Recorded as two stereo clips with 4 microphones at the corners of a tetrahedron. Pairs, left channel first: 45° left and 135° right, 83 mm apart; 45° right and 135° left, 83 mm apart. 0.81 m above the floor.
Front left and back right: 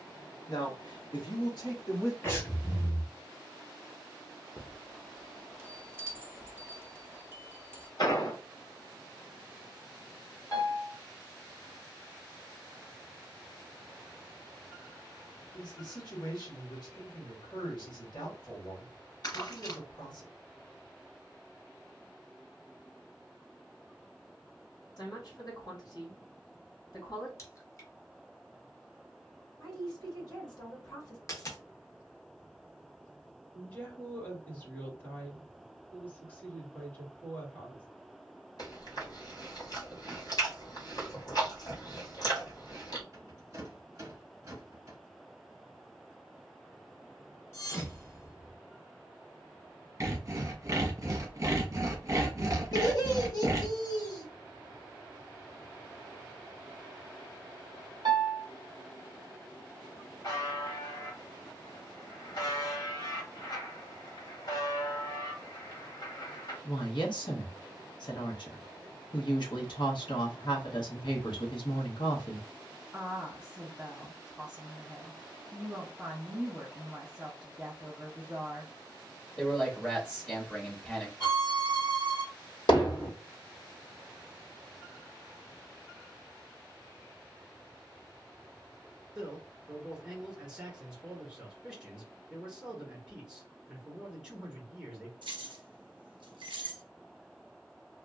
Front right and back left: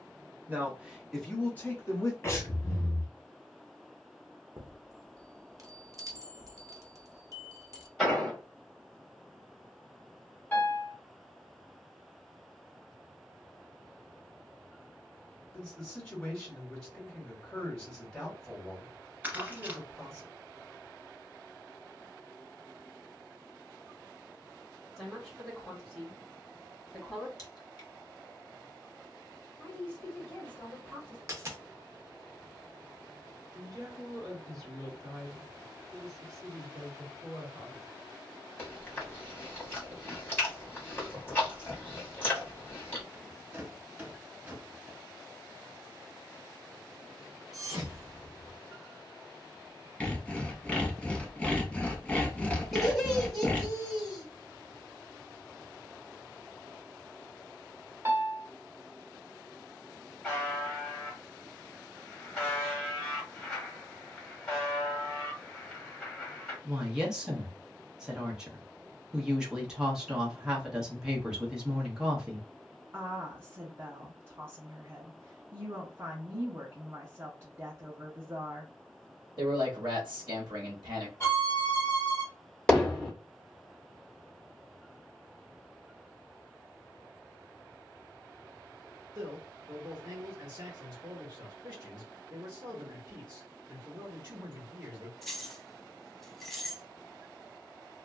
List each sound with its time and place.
0.5 s a man speaking: 70° left, 1.1 m; by 2.1 s 5° left, 1.2 m
2.2 s breathing: straight ahead, 0.9 m
4.6 s a chime: 170° left, 0.5 m
8.0 s an explosion: 35° left, 1.6 m
10.5 s a piano: 20° left, 1.2 m
15.5 s a man speaking: 35° left, 1.4 m
19.2 s crumpling: 70° left, 1.3 m
25.0 s a woman speaking: 30° left, 1.7 m
27.4 s a crack: 5° right, 0.9 m
29.6 s a woman speaking: 20° left, 1.6 m
31.3 s a dropped coin: 85° left, 0.6 m
33.5 s a woman speaking: 110° left, 1.4 m
38.6 s chewing: 15° left, 1.2 m
43.1 s a rattle: 170° right, 1.3 m
47.5 s a thud: 105° left, 1.1 m
50.0 s sawing: 115° right, 0.9 m
52.7 s laughter: 40° left, 1.3 m
58.0 s a piano: 165° right, 0.5 m
60.2 s a buzzer: 35° left, 1.5 m
66.7 s a woman speaking: 55° left, 0.8 m
72.9 s a woman speaking: 145° left, 0.7 m
79.4 s a man speaking: 115° left, 1.0 m
81.2 s a violin: 15° left, 1.1 m
82.7 s hammering: 35° left, 1.1 m
89.2 s a man speaking: 140° left, 1.0 m
95.2 s keys jangling: 135° right, 0.6 m